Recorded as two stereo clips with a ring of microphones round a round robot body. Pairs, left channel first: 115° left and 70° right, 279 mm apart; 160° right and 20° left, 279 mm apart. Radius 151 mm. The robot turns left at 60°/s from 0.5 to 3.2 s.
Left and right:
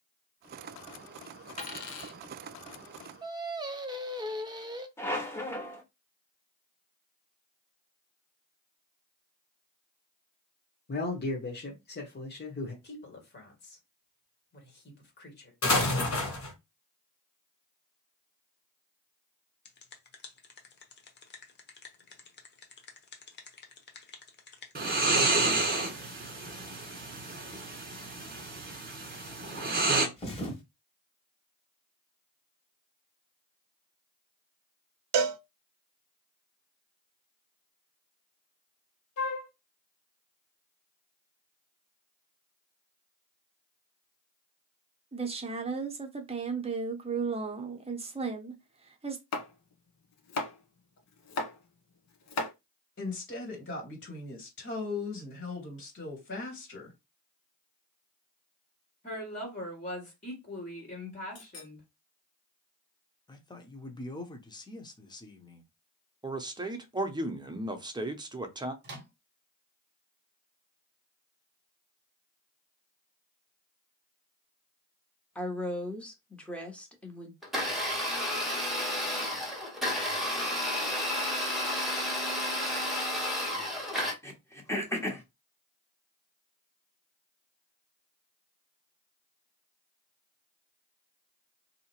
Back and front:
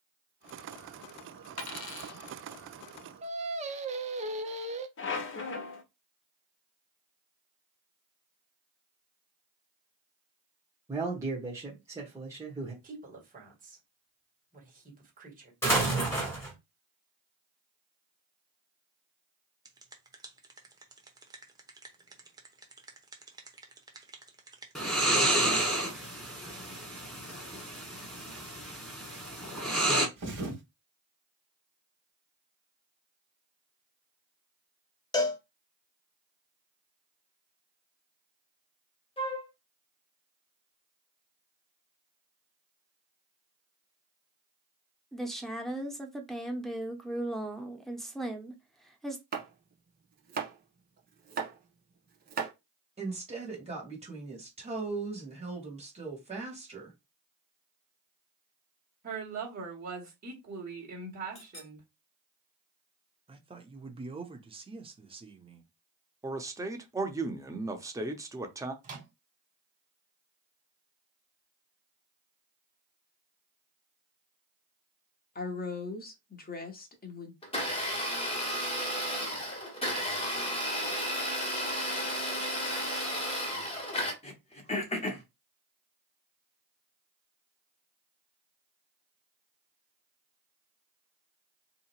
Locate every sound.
1.6 s a dropped coin: straight behind, 0.8 m; by 2.2 s 145° left, 0.8 m
3.2 s singing: 10° right, 0.7 m
5.0 s a squeak: 170° right, 0.9 m
10.9 s a man speaking: 95° left, 1.1 m
12.8 s a woman speaking: 75° left, 2.0 m
15.6 s an explosion: 125° left, 2.5 m
19.6 s a finger snap: 90° left, 1.0 m
24.8 s snoring: 70° right, 1.4 m
30.2 s a thud: 45° left, 1.5 m
35.1 s a cowbell: 80° right, 0.6 m
39.2 s a flute: 135° left, 1.2 m
45.1 s a woman speaking: 70° right, 0.8 m
49.3 s chopping: 80° left, 0.8 m
53.0 s a woman speaking: 85° left, 2 m
59.0 s a woman speaking: 60° left, 1.9 m
61.4 s a clink: 140° left, 1.6 m
63.3 s a man speaking: 60° left, 0.8 m
66.2 s a man speaking: 30° right, 0.8 m
68.8 s a microwave: 30° right, 1.6 m
75.3 s a woman speaking: 165° right, 1.0 m
77.4 s a blender: 155° right, 1.5 m
84.2 s throat clearing: straight behind, 1.3 m